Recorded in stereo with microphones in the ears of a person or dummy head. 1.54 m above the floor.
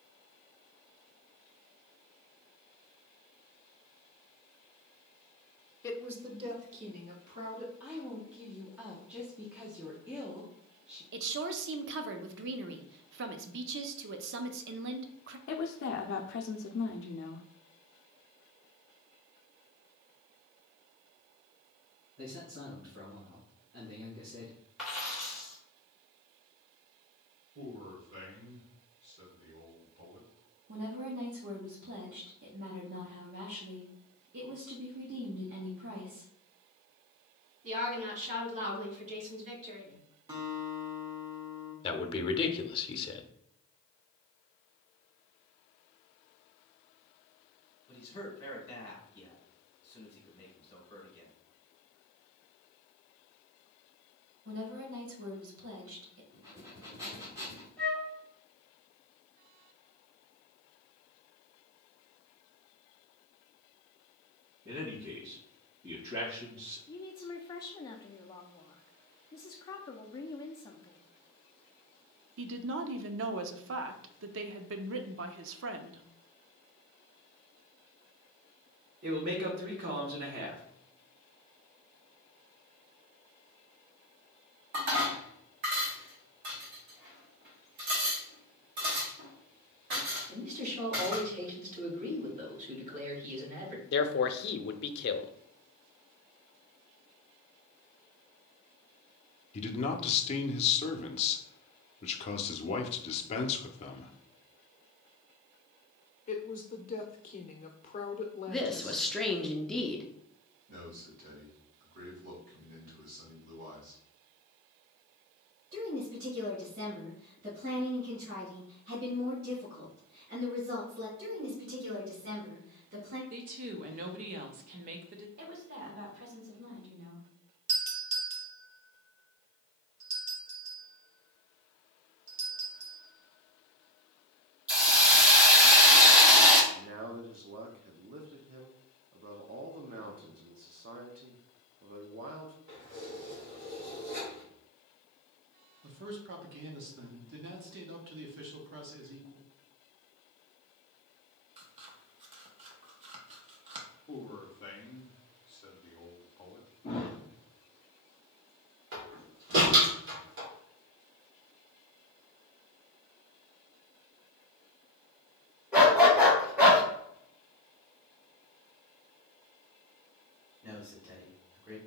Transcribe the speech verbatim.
It was the death-keening of proud... I won't give you up just because you're ill. Its shores seemed covered with greenery, from its beaches to its summits inland. It was that about presence of mind, you know. They sat silent for a while, and the younger said, "Poor thing," said the old poet. Whenever a knight's word was pledged, it mattered not how rashly. It was to be redeemed in any price. The Argonauts shouted loudly for Jason's victory. That would be ridiculous, he said. But he's hurt very bad, yeah, as soon as he could make himself hurt again. Whenever a knight's word was pledged, it... In any case, the attractions... You need some refreshment after your long walk. Missus Cropper will bring you in something. He did not even know as a fact that they had been written by his friend. It will make up three columns and a half. And Mister Shaw always hastens to agree with those who declare he is an advert. Therefore, he would be killed. He did not disdain his servants, which caused his wife to dispense with them. It was the death-keening of proud Atlantis. This was strange indeed. No, said Teddy, a grave look coming into his sunny blue eyes. During this particular December, the planning and contriving had been more difficult, and the results left during this particular December, the plan... They too, and nobody else, can make the... It was that about presence of mind, you know. Now that his luck had lifted him above all the mountains in the society of a wild... The first propagandists, then, did not stand up to the official press as equal. Poor thing, said the old poet. No, said Teddy.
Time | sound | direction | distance
5.8 | a woman speaking | 20° left (ahead or behind) | 0.7 m
7.8 | a woman speaking | 10° right (ahead or behind) | 0.9 m
11.1 | a woman speaking | 70° right (ahead or behind) | 0.6 m
15.5 | a woman speaking | 65° left (ahead or behind) | 0.5 m
22.2 | a man speaking | 75° right (ahead or behind) | 1.7 m
24.8 | a dropped coin | centre (ahead or behind) | 1.3 m
27.6 | a man speaking | 55° right (ahead or behind) | 2 m
30.7 | a woman speaking | 50° right (ahead or behind) | 0.7 m
37.6 | a woman speaking | 45° right (ahead or behind) | 2 m
40.3 | a guitar | 20° right (ahead or behind) | 0.9 m
41.8 | a man speaking | 30° left (ahead or behind) | 0.7 m
47.9 | a man speaking | 15° left (ahead or behind) | 1.5 m
54.5 | a woman speaking | 85° right | 1.5 m
56.3 | breathing | 25° right (ahead or behind) | 2.0 m
57.8 | a flute | 10° left (ahead or behind) | 1.1 m
64.7 | a man speaking | 65° right (ahead or behind) | 2 m
66.9 | a woman speaking | 25° left (ahead or behind) | 0.5 m
72.4 | a woman speaking | 75° right (ahead or behind) | 0.6 m
79.0 | a man speaking | 55° right (ahead or behind) | 1.1 m
84.7 | dishes clattering | 50° right (ahead or behind) | 1.0 m
90.3 | a man speaking | 50° right (ahead or behind) | 2.5 m
93.9 | a man speaking | 60° left (ahead or behind) | 0.6 m
99.5 | a man speaking | 35° left (ahead or behind) | 0.6 m
106.3 | a woman speaking | 45° left (ahead or behind) | 0.6 m
108.5 | a woman speaking | centre (ahead or behind) | 0.5 m
110.7 | a man speaking | 60° right (ahead or behind) | 2.0 m
115.7 | a woman speaking | 50° right (ahead or behind) | 1.6 m
121.2 | a woman speaking | 55° right (ahead or behind) | 1.8 m
123.3 | a woman speaking | 45° right (ahead or behind) | 0.6 m
125.4 | a woman speaking | 60° right (ahead or behind) | 1.8 m
127.7 | a doorbell | 65° right (ahead or behind) | 1.2 m
134.7 | a hiss | 10° right (ahead or behind) | 1.1 m
136.7 | a man speaking | 45° right (ahead or behind) | 0.5 m
142.7 | keys jangling | 60° right (ahead or behind) | 2 m
145.8 | a man speaking | 55° right (ahead or behind) | 0.8 m
151.6 | scissors | 35° right (ahead or behind) | 0.7 m
154.1 | a man speaking | 30° left (ahead or behind) | 0.7 m
156.8 | a thud | 35° left (ahead or behind) | 1.2 m
158.9 | a door slam | 65° right (ahead or behind) | 1.9 m
165.7 | a dog barking | 10° right (ahead or behind) | 1.5 m
170.6 | a man speaking | 25° right (ahead or behind) | 1.3 m